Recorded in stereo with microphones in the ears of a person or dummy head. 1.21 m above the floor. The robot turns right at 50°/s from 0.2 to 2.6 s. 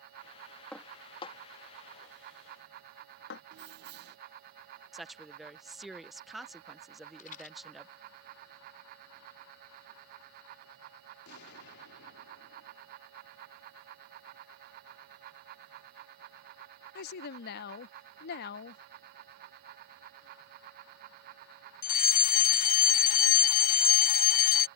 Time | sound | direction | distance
0.7 | dishes clattering | 5° left (ahead or behind) | ?
3.5 | keys jangling | 65° right (ahead or behind) | ?
4.9 | a woman speaking | 5° right (ahead or behind) | ?
7.2 | a rattle | 45° left (ahead or behind) | ?
11.2 | an explosion | 65° left (ahead or behind) | ?
16.9 | a woman speaking | 55° left (ahead or behind) | ?
21.8 | a fire alarm | 45° left (ahead or behind) | ?